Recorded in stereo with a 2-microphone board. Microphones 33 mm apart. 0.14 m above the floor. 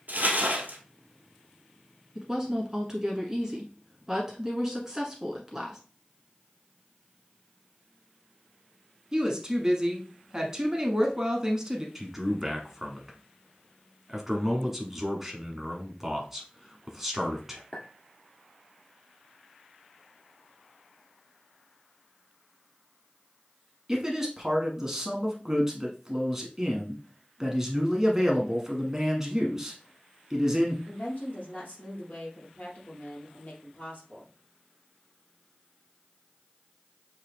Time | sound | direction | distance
0.1 | crumpling | 55° right (ahead or behind) | 1.4 m
2.1 | a woman speaking | 15° right (ahead or behind) | 1.4 m
9.1 | a woman speaking | 20° right (ahead or behind) | 1.0 m
11.9 | a man speaking | 5° right (ahead or behind) | 1.2 m
17.7 | a clink | 35° left (ahead or behind) | 1.7 m
23.9 | a man speaking | 15° right (ahead or behind) | 1.1 m
30.9 | a woman speaking | 60° left (ahead or behind) | 2.5 m